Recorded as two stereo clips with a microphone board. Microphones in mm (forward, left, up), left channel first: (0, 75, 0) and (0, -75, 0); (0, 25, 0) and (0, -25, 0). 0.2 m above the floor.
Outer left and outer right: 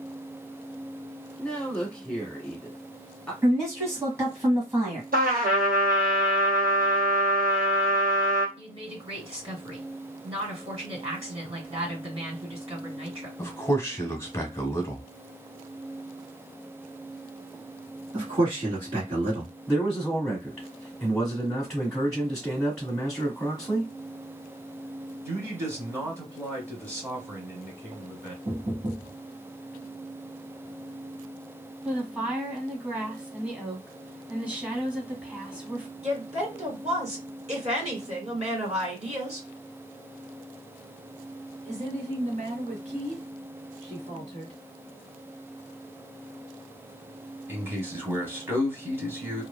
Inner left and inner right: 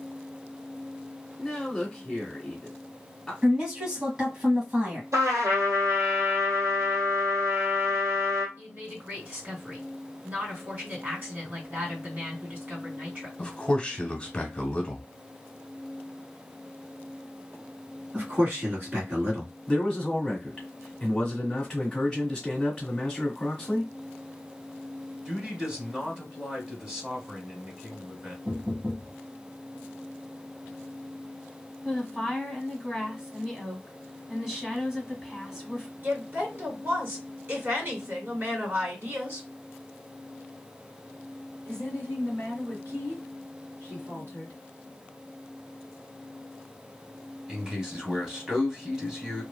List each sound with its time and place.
1.4 s a woman speaking: 5° left (ahead or behind), 1.7 m
3.4 s a woman speaking: 20° right (ahead or behind), 1.4 m
5.1 s a trumpet: 80° right, 1.6 m
8.6 s a woman speaking: 40° right (ahead or behind), 2 m
13.4 s a man speaking: 20° left (ahead or behind), 1.0 m
18.1 s a man speaking: 40° right (ahead or behind), 1.5 m
19.7 s a man speaking: 5° left (ahead or behind), 1.5 m
25.2 s a man speaking: 20° right (ahead or behind), 1.2 m
28.4 s knocking: 40° right (ahead or behind), 1.5 m
31.9 s a woman speaking: 10° right (ahead or behind), 1.2 m
36.0 s a woman speaking: 45° right (ahead or behind), 1.8 m
41.6 s a woman speaking: 55° right (ahead or behind), 1.9 m
47.5 s a man speaking: 15° right (ahead or behind), 1.0 m